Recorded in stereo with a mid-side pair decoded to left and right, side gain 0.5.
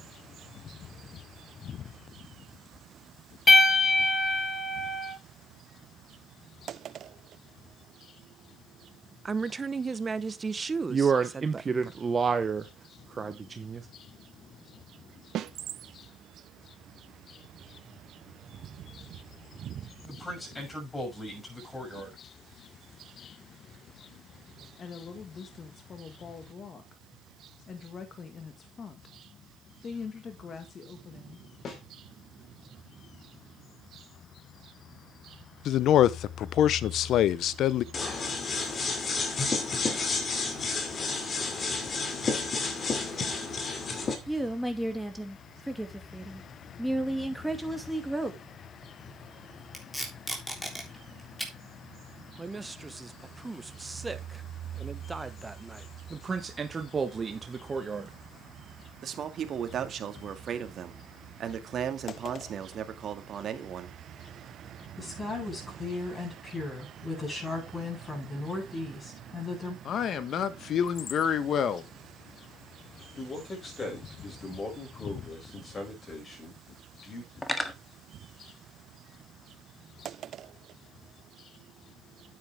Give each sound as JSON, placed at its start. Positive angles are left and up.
{"t": 3.5, "sound": "a piano", "azimuth_deg": 35, "distance_m": 6.5}
{"t": 9.2, "sound": "a woman speaking", "azimuth_deg": -20, "distance_m": 0.9}
{"t": 10.9, "sound": "a man speaking", "azimuth_deg": -25, "distance_m": 0.9}
{"t": 15.3, "sound": "a snare drum", "azimuth_deg": -60, "distance_m": 1.1}
{"t": 20.1, "sound": "a man speaking", "azimuth_deg": 20, "distance_m": 6.5}
{"t": 24.8, "sound": "a woman speaking", "azimuth_deg": 45, "distance_m": 1.8}
{"t": 31.6, "sound": "a snare drum", "azimuth_deg": 55, "distance_m": 3.5}
{"t": 35.6, "sound": "a man speaking", "azimuth_deg": 65, "distance_m": 0.7}
{"t": 37.9, "sound": "scissors", "azimuth_deg": 45, "distance_m": 2.5}
{"t": 44.3, "sound": "a woman speaking", "azimuth_deg": 5, "distance_m": 2.5}
{"t": 49.7, "sound": "tape being pulled", "azimuth_deg": 15, "distance_m": 3.5}
{"t": 52.4, "sound": "a man speaking", "azimuth_deg": -10, "distance_m": 1.4}
{"t": 56.1, "sound": "a man speaking", "azimuth_deg": -25, "distance_m": 1.3}
{"t": 59.0, "sound": "a man speaking", "azimuth_deg": -45, "distance_m": 2.0}
{"t": 65.0, "sound": "a woman speaking", "azimuth_deg": 40, "distance_m": 7.0}
{"t": 69.8, "sound": "a man speaking", "azimuth_deg": 60, "distance_m": 1.2}
{"t": 73.2, "sound": "a man speaking", "azimuth_deg": 35, "distance_m": 6.0}
{"t": 77.4, "sound": "cutlery clinking", "azimuth_deg": 20, "distance_m": 1.5}